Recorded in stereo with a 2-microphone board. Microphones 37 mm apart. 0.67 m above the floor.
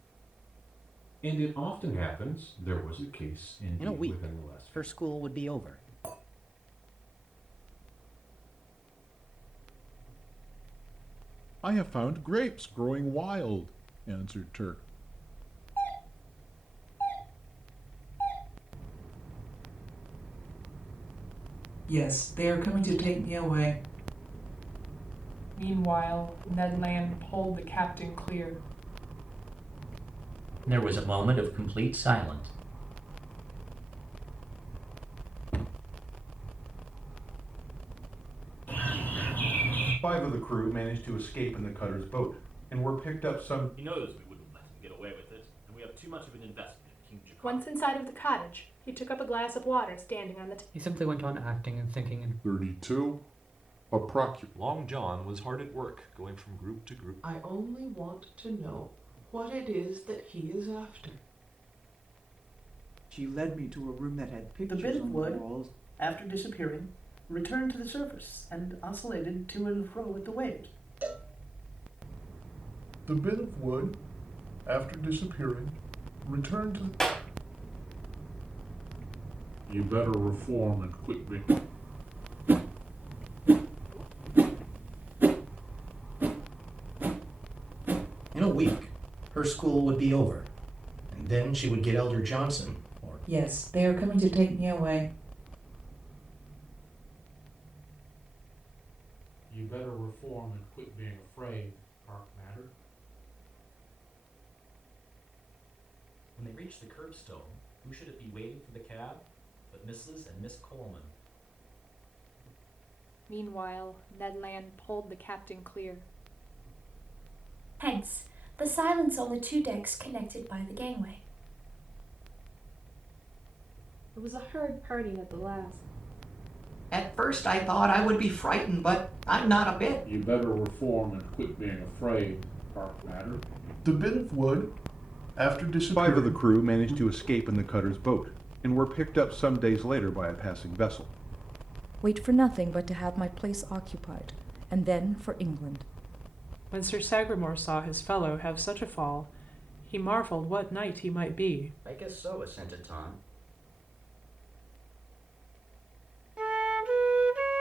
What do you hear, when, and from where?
1.2 s a man speaking: 65° left (ahead or behind), 5.5 m
3.8 s a man speaking: 35° left (ahead or behind), 0.7 m
6.0 s a clink: 65° right (ahead or behind), 2.5 m
11.6 s a man speaking: 20° left (ahead or behind), 0.6 m
15.8 s a doorbell: 75° left (ahead or behind), 5.5 m
21.9 s a woman speaking: 80° left, 7 m
25.6 s a woman speaking: 65° left (ahead or behind), 3.5 m
30.7 s a man speaking: 50° right (ahead or behind), 4.5 m
35.5 s a cupboard door: 50° left (ahead or behind), 0.9 m
38.7 s a bird: 60° left (ahead or behind), 8 m
40.0 s a man speaking: 75° left (ahead or behind), 3.5 m
43.8 s a man speaking: 60° right (ahead or behind), 6 m
47.4 s a woman speaking: 70° left (ahead or behind), 2.5 m
50.7 s a man speaking: 35° right (ahead or behind), 2 m
52.4 s a man speaking: centre (ahead or behind), 1.3 m
54.5 s a man speaking: 25° right (ahead or behind), 1.9 m
57.2 s a woman speaking: 35° right (ahead or behind), 6 m
63.1 s a woman speaking: 25° right (ahead or behind), 1.5 m
64.7 s a man speaking: 70° left (ahead or behind), 3.5 m
71.0 s a cowbell: 50° right (ahead or behind), 6.5 m
73.1 s a man speaking: 75° right (ahead or behind), 3.5 m
77.0 s a clap: 20° left (ahead or behind), 3.5 m
79.7 s a man speaking: 80° right, 6 m
81.5 s a whoosh: 65° right (ahead or behind), 5 m
88.3 s a man speaking: 5° right (ahead or behind), 3.5 m
93.3 s a woman speaking: 65° right (ahead or behind), 2.5 m
99.5 s a man speaking: 75° left (ahead or behind), 5 m
106.4 s a man speaking: 40° left (ahead or behind), 6 m
113.3 s a woman speaking: 65° left (ahead or behind), 1.3 m
117.8 s a woman speaking: 60° right (ahead or behind), 3.5 m
124.2 s a woman speaking: 60° right (ahead or behind), 1.9 m
126.9 s a man speaking: 30° left (ahead or behind), 5 m
130.1 s a man speaking: 65° left (ahead or behind), 8 m
133.8 s a man speaking: centre (ahead or behind), 4 m
136.0 s a man speaking: 30° left (ahead or behind), 0.9 m
142.0 s a woman speaking: 5° right (ahead or behind), 0.8 m
146.7 s a woman speaking: 55° left (ahead or behind), 1.2 m
151.8 s a man speaking: 75° right (ahead or behind), 6.5 m
156.4 s a flute: 30° right (ahead or behind), 0.9 m